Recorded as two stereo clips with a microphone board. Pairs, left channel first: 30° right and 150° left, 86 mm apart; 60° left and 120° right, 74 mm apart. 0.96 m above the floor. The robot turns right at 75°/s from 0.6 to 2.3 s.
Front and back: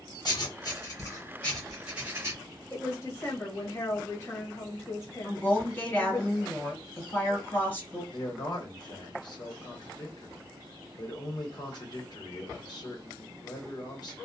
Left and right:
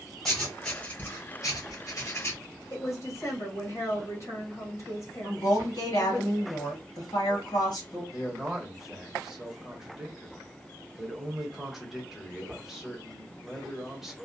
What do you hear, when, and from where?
0.2 s writing: 20° right, 1.1 m; by 2.4 s 105° left, 1.1 m
2.7 s a woman speaking: 30° left, 1.3 m
5.2 s a woman speaking: 30° left, 1.4 m
8.1 s a man speaking: 35° right, 1.0 m